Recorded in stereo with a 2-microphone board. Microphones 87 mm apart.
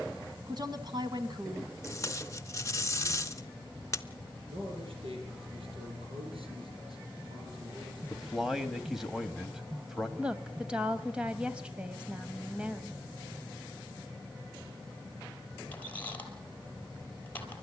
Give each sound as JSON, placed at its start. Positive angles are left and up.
{"t": 0.5, "sound": "a woman speaking", "side_deg": -50, "distance_m": 2.0}
{"t": 1.8, "sound": "tape being pulled", "side_deg": 35, "distance_m": 0.7}
{"t": 4.5, "sound": "a man speaking", "side_deg": -80, "distance_m": 8.0}
{"t": 8.1, "sound": "a man speaking", "side_deg": -5, "distance_m": 1.3}
{"t": 10.2, "sound": "a woman speaking", "side_deg": -10, "distance_m": 1.1}
{"t": 15.7, "sound": "a squeak", "side_deg": 20, "distance_m": 3.5}